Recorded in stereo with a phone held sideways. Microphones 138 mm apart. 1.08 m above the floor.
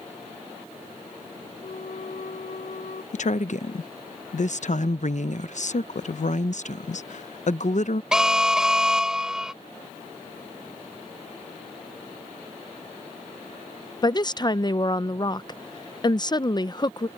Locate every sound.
1.6 s a flute: 70° left (ahead or behind)
3.1 s a woman speaking: 60° left (ahead or behind)
8.1 s an alarm: 5° right (ahead or behind)
14.0 s a woman speaking: 30° left (ahead or behind)